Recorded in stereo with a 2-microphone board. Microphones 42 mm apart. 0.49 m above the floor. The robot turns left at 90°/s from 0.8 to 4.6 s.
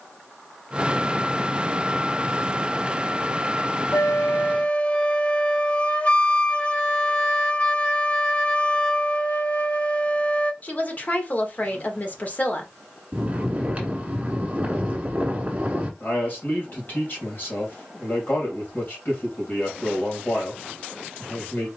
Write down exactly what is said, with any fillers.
She was a trifle afraid of Miss Priscilla. I asked leave to teach myself, and I got it with much difficulty after a long while. I was made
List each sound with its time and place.
3.9 s a flute: 90° left, 0.5 m; by 10.5 s 30° left, 0.5 m
10.6 s a woman speaking: 40° left (ahead or behind), 1.2 m
13.1 s snoring: 30° right (ahead or behind), 1.5 m
16.0 s a man speaking: 50° left (ahead or behind), 3 m